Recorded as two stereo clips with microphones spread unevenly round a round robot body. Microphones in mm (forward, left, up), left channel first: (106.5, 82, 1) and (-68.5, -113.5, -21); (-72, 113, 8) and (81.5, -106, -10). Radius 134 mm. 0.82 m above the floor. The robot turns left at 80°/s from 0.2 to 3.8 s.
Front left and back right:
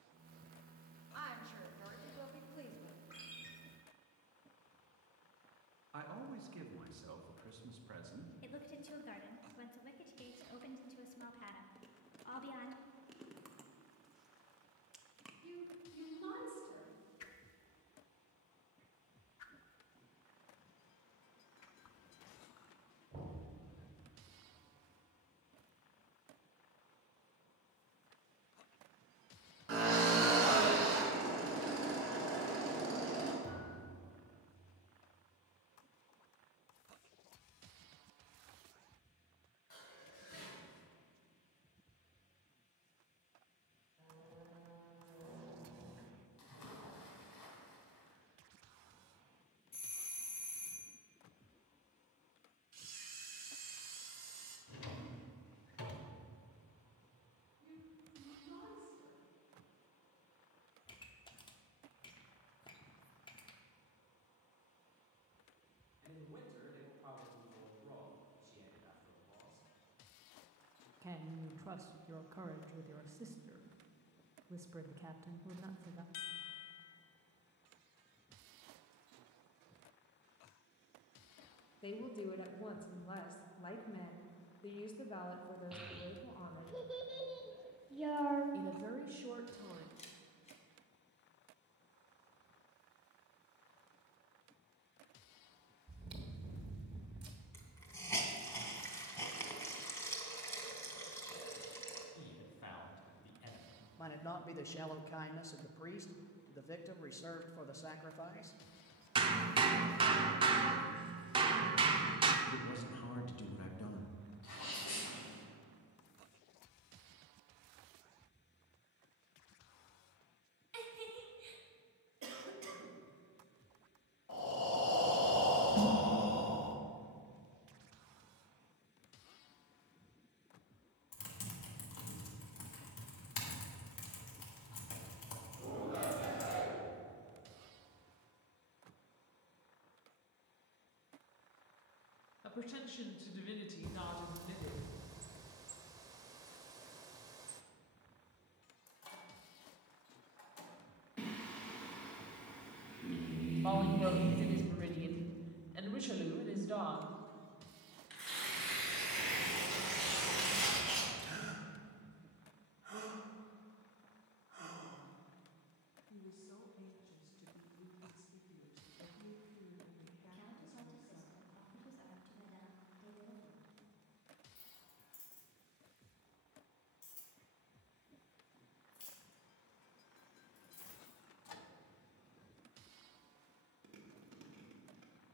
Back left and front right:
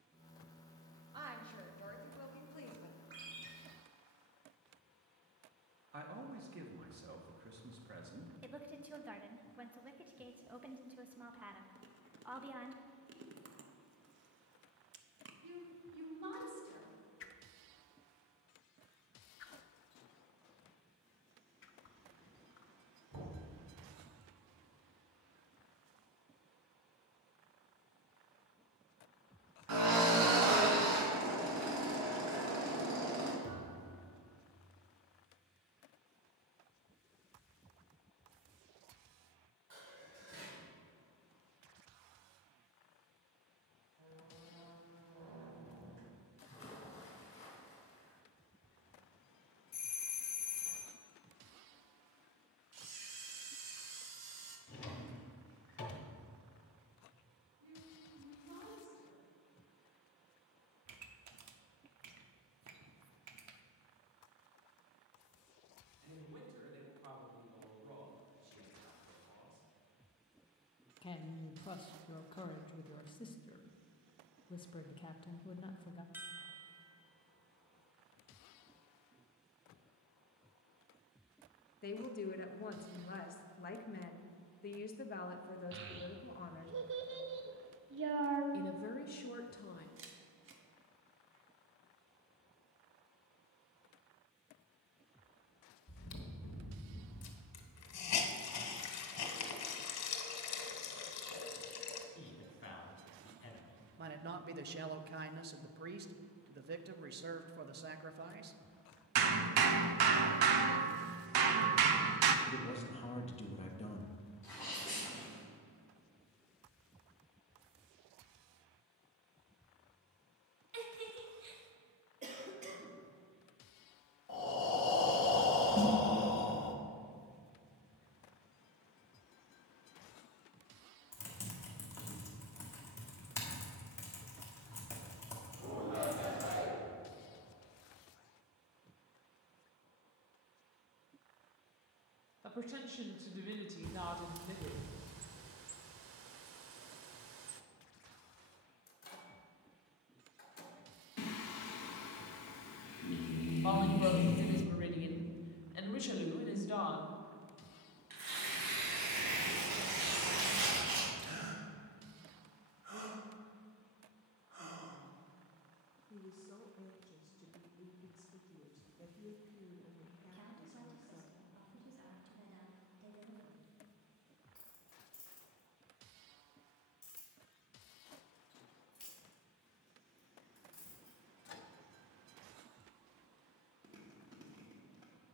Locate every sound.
1.1 s a woman speaking: 120° right, 1.1 m; by 3.0 s 90° left, 1.1 m
3.1 s a ringtone: 15° right, 2.5 m; by 3.5 s 50° right, 2.5 m
5.9 s a man speaking: 105° right, 0.8 m
8.4 s a woman speaking: 15° left, 0.7 m
11.8 s chewing: 50° right, 0.7 m
15.4 s a woman speaking: 65° right, 3 m
17.2 s a whoosh: 80° left, 0.6 m
23.1 s knocking: 65° right, 3.5 m
29.7 s a drill: 85° right, 3 m
33.4 s a thud: 75° right, 3.5 m
39.7 s dishes clattering: 10° right, 3.5 m
44.0 s a squeak: 45° right, 1.8 m
46.4 s a splash: 60° left, 2 m
49.7 s a doorbell: 110° left, 1.1 m
52.7 s a camera shutter: 75° right, 1.6 m
54.7 s a drawer: 80° left, 1.3 m
57.6 s a woman speaking: 60° right, 3 m
60.9 s a pop: 25° right, 0.9 m
66.0 s a man speaking: 55° right, 2 m
71.0 s a woman speaking: straight behind, 0.5 m
76.1 s a chime: 30° left, 0.6 m
81.8 s a woman speaking: 110° left, 0.7 m
85.7 s a child speaking: 50° right, 0.6 m
88.5 s a woman speaking: 160° left, 0.5 m
90.0 s a camera shutter: 20° right, 1.1 m
95.9 s chewing: 160° left, 1.2 m
97.5 s a hiss: 125° left, 1.1 m
102.2 s a man speaking: 75° left, 1.6 m
104.0 s a man speaking: 30° right, 0.6 m
109.2 s hammering: 60° right, 0.8 m
112.5 s a man speaking: 60° left, 1.0 m
114.4 s a sneeze: 40° left, 2.5 m
120.7 s a giggle: 100° right, 1.9 m
122.2 s a cough: 110° right, 1.3 m
124.3 s breathing: 85° left, 1.1 m
125.8 s a snare drum: 155° right, 1.3 m
131.1 s typing on a keyboard: 45° left, 1.5 m
135.6 s a shout: 80° right, 3.5 m
142.4 s a woman speaking: 20° left, 0.8 m
143.8 s a bird: 55° right, 0.6 m
148.9 s a microwave: 65° left, 1.3 m
151.2 s singing: 135° left, 0.6 m
153.6 s a woman speaking: 145° left, 1.2 m
158.1 s tearing paper: 40° right, 3 m
161.2 s a gasp: 85° right, 1.9 m
166.1 s a woman speaking: 45° left, 0.7 m
170.2 s a woman speaking: 15° right, 1.5 m
174.6 s keys jangling: 35° left, 3 m
181.4 s a microwave: 75° left, 0.8 m
183.8 s chewing: 120° right, 1.4 m